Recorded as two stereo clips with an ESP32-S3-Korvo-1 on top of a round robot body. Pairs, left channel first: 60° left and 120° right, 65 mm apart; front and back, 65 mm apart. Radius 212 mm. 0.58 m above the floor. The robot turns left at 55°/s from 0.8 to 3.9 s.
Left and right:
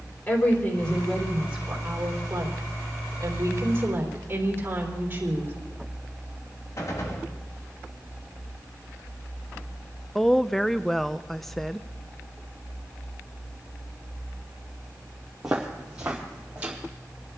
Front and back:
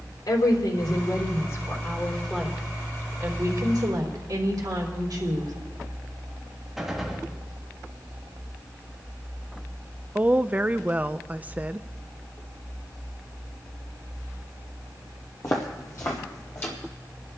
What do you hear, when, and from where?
0.3 s a woman speaking: 5° right, 3 m; by 5.5 s 175° right, 3 m
6.8 s a gunshot: 95° left, 1.8 m
10.2 s a woman speaking: 145° left, 0.6 m
15.4 s footsteps: 45° right, 0.8 m; by 16.8 s 50° right, 1.5 m